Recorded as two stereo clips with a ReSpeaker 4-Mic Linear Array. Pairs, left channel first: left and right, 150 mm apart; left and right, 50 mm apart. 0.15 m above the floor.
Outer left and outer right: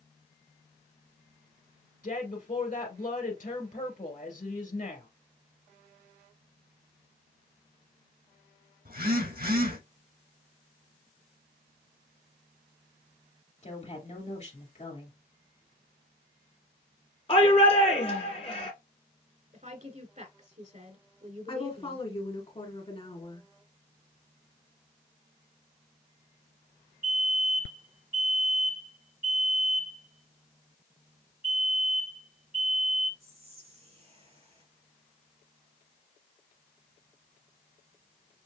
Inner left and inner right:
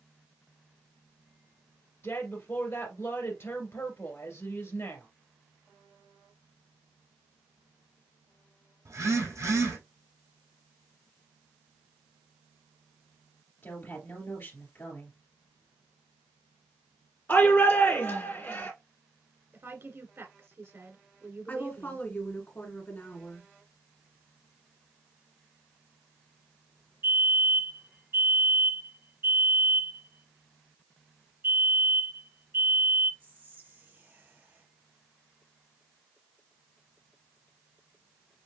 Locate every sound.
2.0 s a woman speaking: 55° left (ahead or behind), 2 m
8.8 s a phone buzzing: 80° right, 3 m
13.6 s a woman speaking: 45° left (ahead or behind), 2.5 m
17.3 s a shout: 35° left (ahead or behind), 2.5 m
19.5 s a woman speaking: 50° right (ahead or behind), 1.6 m
21.5 s a woman speaking: 35° left (ahead or behind), 1.6 m
27.0 s a fire alarm: 55° right (ahead or behind), 3.5 m
33.2 s whispering: 40° right (ahead or behind), 2 m